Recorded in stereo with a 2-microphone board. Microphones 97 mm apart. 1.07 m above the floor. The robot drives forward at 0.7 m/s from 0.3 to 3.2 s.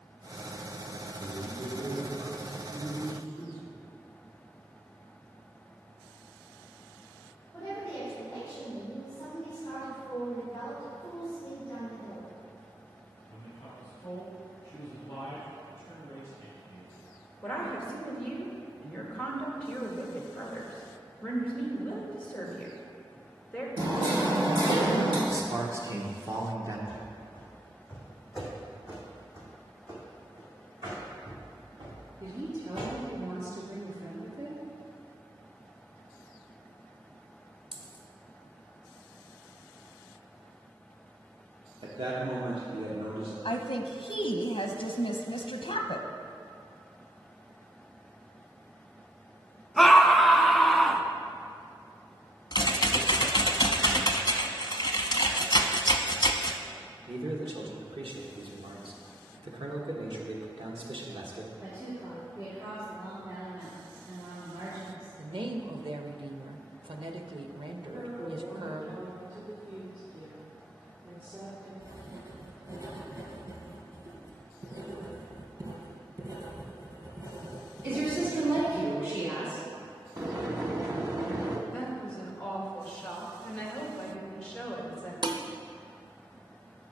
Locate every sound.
1.0 s a man speaking: 85° right, 3 m; by 3.9 s 60° right (ahead or behind), 3.5 m
7.5 s a woman speaking: 15° left (ahead or behind), 3 m
13.3 s a man speaking: 25° left (ahead or behind), 3 m
17.4 s a woman speaking: 10° left (ahead or behind), 1.5 m
23.8 s hammering: 60° right (ahead or behind), 1.8 m
25.3 s a man speaking: 35° right (ahead or behind), 1.1 m
26.9 s running footsteps: 25° left (ahead or behind), 2.5 m; by 33.0 s 70° right (ahead or behind), 4.5 m
32.2 s a woman speaking: 40° right (ahead or behind), 2 m
37.7 s a dropped coin: 55° right (ahead or behind), 0.9 m
41.8 s a man speaking: 65° right (ahead or behind), 1.0 m
43.5 s a woman speaking: 70° left (ahead or behind), 0.5 m
49.8 s a scream: centre (ahead or behind), 0.6 m
52.5 s typing on a keyboard: 50° left (ahead or behind), 0.5 m
57.1 s a man speaking: 70° right (ahead or behind), 1.2 m
61.6 s a woman speaking: 30° right (ahead or behind), 2 m
65.2 s a woman speaking: 60° right (ahead or behind), 0.7 m
67.9 s a woman speaking: 55° right (ahead or behind), 2 m
71.8 s writing: 40° right (ahead or behind), 2 m
77.8 s a woman speaking: 20° right (ahead or behind), 1.7 m
80.2 s boiling: 40° right (ahead or behind), 1.0 m
81.7 s a woman speaking: 10° left (ahead or behind), 1.6 m
85.2 s dishes clattering: 50° right (ahead or behind), 0.5 m